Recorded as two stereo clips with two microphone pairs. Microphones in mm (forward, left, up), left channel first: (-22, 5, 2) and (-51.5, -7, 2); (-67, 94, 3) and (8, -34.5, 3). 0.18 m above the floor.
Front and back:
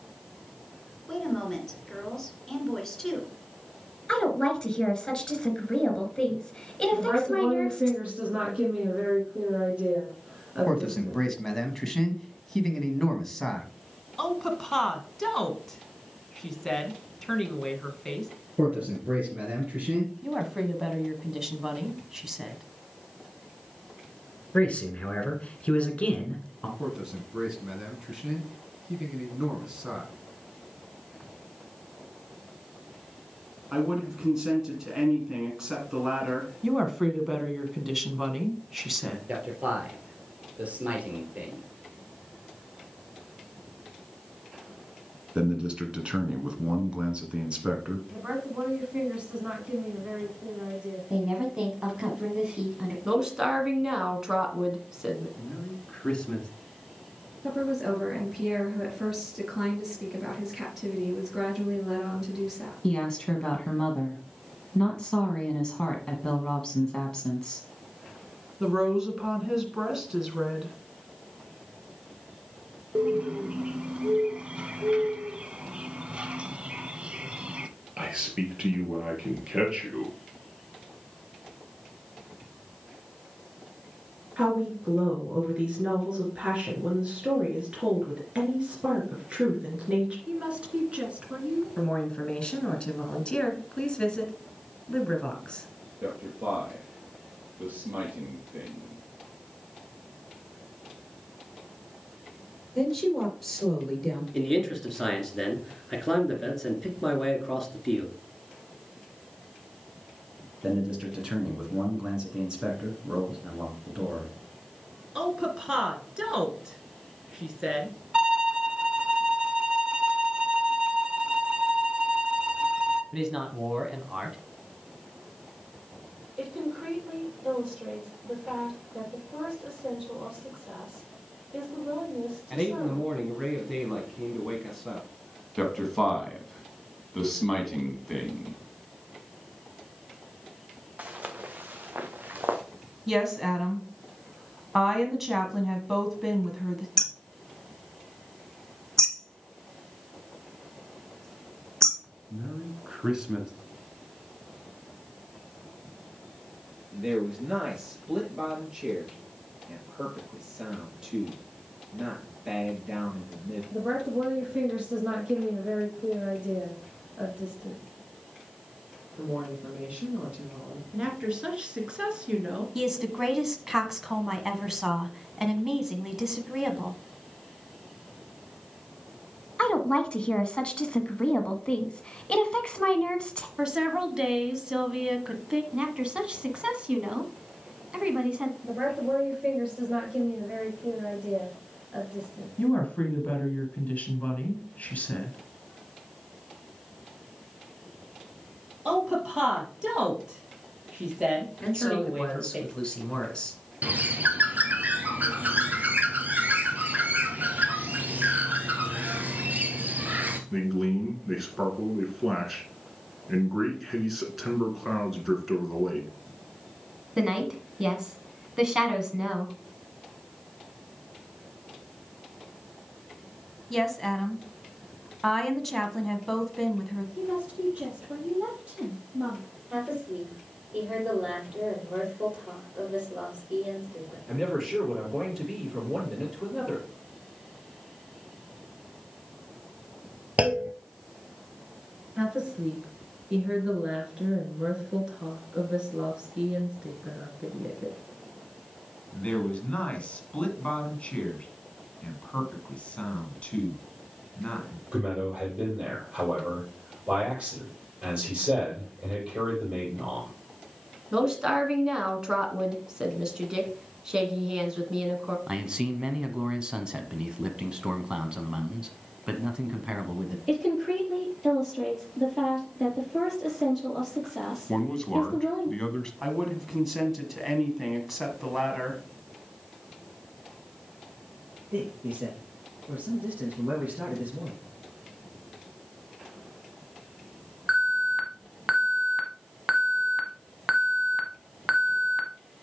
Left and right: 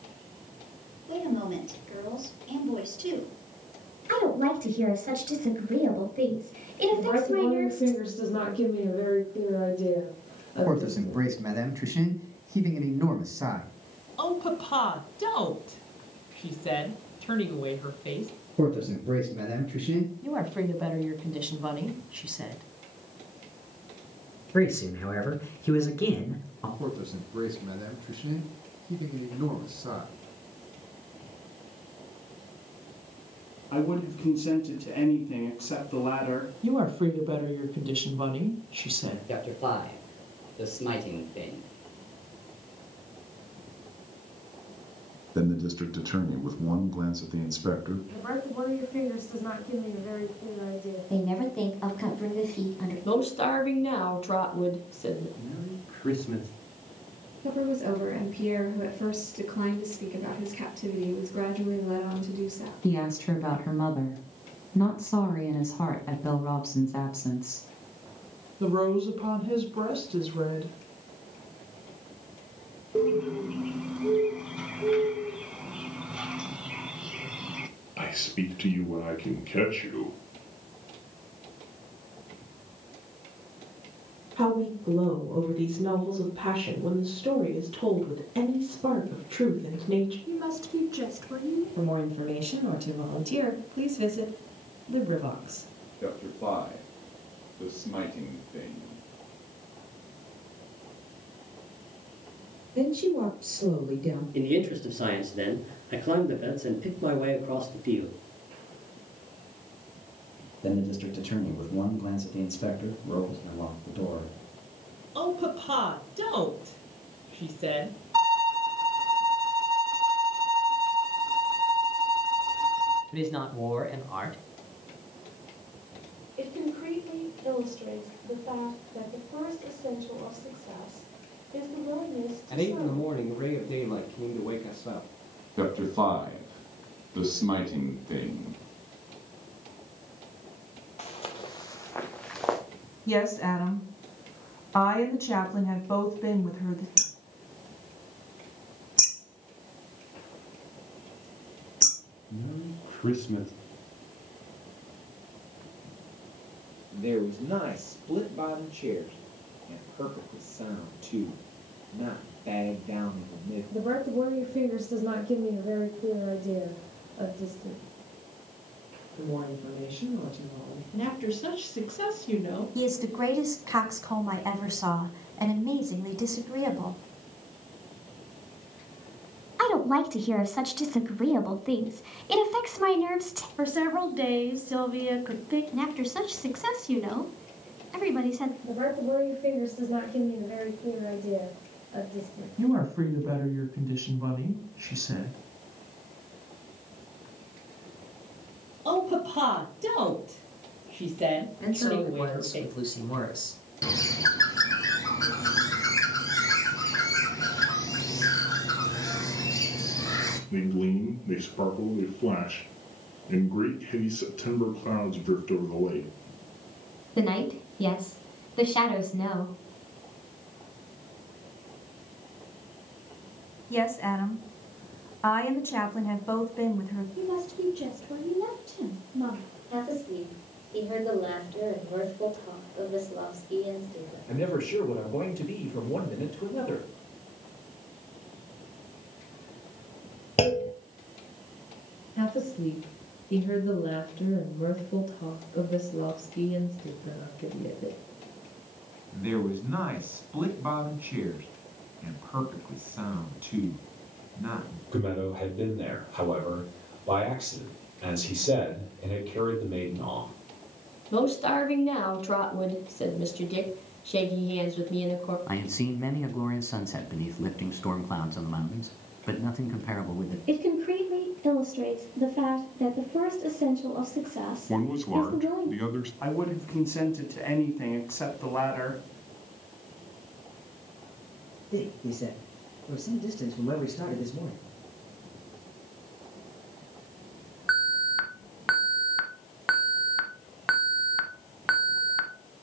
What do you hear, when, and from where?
1.1 s a woman speaking: 60° right, 2.5 m
4.1 s a woman speaking: 50° right, 2 m
6.9 s a woman speaking: 155° left, 2 m
10.7 s a man speaking: 45° right, 1.3 m
14.2 s a woman speaking: 95° left, 1.4 m
18.6 s a man speaking: 115° right, 3 m
20.2 s a woman speaking: 135° right, 1.2 m
24.5 s a man speaking: 55° left, 1.7 m
26.8 s a man speaking: 105° right, 1.8 m
33.7 s a man speaking: 135° left, 2 m
36.6 s a woman speaking: 85° right, 1.3 m
39.3 s a man speaking: 160° left, 3 m
45.4 s a man speaking: 120° right, 1.7 m
48.1 s a woman speaking: 175° right, 1.7 m
51.1 s a woman speaking: 165° right, 1.4 m
53.0 s a woman speaking: 140° left, 1.8 m
55.4 s a man speaking: 85° left, 2 m
57.4 s a woman speaking: 85° right, 3.5 m
62.8 s a woman speaking: 70° left, 1.2 m
68.6 s a woman speaking: 95° right, 2 m
73.0 s a bird: 150° right, 0.6 m
78.0 s a man speaking: 140° left, 3 m
84.4 s a woman speaking: 110° right, 3 m
90.3 s a woman speaking: 125° right, 2 m
91.8 s a woman speaking: 30° right, 1.9 m
96.0 s a man speaking: 160° right, 2.5 m
102.8 s a woman speaking: 70° right, 3 m
104.3 s a man speaking: 70° right, 2 m
110.6 s a man speaking: 145° left, 2 m
115.2 s a woman speaking: 100° right, 2 m
118.1 s a violin: 120° right, 0.8 m
123.1 s a man speaking: 145° right, 1.0 m
126.4 s a woman speaking: 95° right, 4.5 m
132.5 s a man speaking: 120° left, 1.2 m
135.6 s a man speaking: 60° right, 1.7 m
141.0 s footsteps: 165° left, 1.2 m; by 142.6 s 150° right, 1.3 m
143.1 s a woman speaking: 145° left, 1.5 m
147.0 s hammering: 55° right, 1.1 m
152.3 s a man speaking: 135° left, 2 m
156.9 s a man speaking: 100° right, 4.5 m
163.7 s a woman speaking: 105° right, 4.5 m
169.1 s a woman speaking: 115° right, 5 m
170.9 s a woman speaking: 145° left, 2 m
172.8 s a woman speaking: 105° right, 1.4 m
179.6 s a woman speaking: 35° left, 1.1 m
183.6 s a woman speaking: 130° right, 1.3 m
185.7 s a woman speaking: 150° right, 1.3 m
188.6 s a woman speaking: 105° right, 3.5 m
192.6 s a woman speaking: 5° left, 1.6 m
198.8 s a woman speaking: 100° right, 4.5 m
201.6 s a man speaking: 75° left, 2.5 m
203.8 s a bird: 175° right, 0.9 m
210.5 s a man speaking: 120° left, 2 m
217.2 s a woman speaking: 145° left, 2.0 m
223.7 s a woman speaking: 100° left, 1.0 m
227.2 s a woman speaking: 105° right, 4.5 m
229.7 s a woman speaking: 110° right, 5 m
234.3 s a man speaking: 125° left, 3.5 m
240.4 s a clunk: 160° left, 0.7 m
242.2 s a woman speaking: 140° left, 3 m
249.1 s a man speaking: 15° left, 1.8 m
254.9 s a man speaking: 110° right, 5.5 m
261.1 s a woman speaking: 140° left, 1.9 m
265.5 s a man speaking: 175° left, 1.2 m
270.5 s a woman speaking: 85° right, 4.5 m
274.7 s a man speaking: 35° left, 1.0 m
276.2 s a man speaking: 140° left, 1.6 m
281.7 s a man speaking: 175° right, 2.5 m
287.7 s an alarm: 155° right, 1.0 m